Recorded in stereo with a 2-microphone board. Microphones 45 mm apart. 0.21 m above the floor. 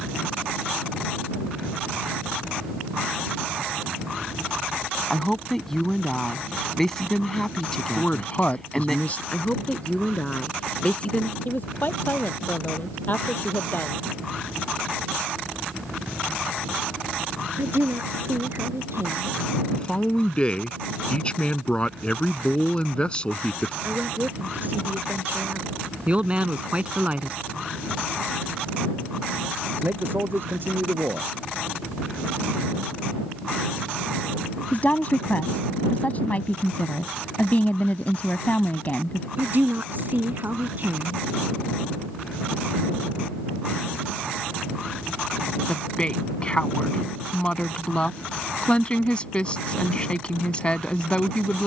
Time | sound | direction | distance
5.1 | a woman speaking | 10° left (ahead or behind) | ?
8.0 | a man speaking | 35° left (ahead or behind) | ?
9.3 | a woman speaking | 25° left (ahead or behind) | ?
11.4 | a woman speaking | 45° left (ahead or behind) | ?
17.6 | a woman speaking | 65° right (ahead or behind) | ?
19.7 | a man speaking | 25° left (ahead or behind) | ?
23.8 | a woman speaking | 45° right (ahead or behind) | ?
26.1 | a man speaking | 30° right (ahead or behind) | ?
29.8 | a man speaking | 50° right (ahead or behind) | ?
34.7 | a woman speaking | 40° left (ahead or behind) | ?
39.4 | a woman speaking | 45° right (ahead or behind) | ?
45.7 | a woman speaking | 25° left (ahead or behind) | ?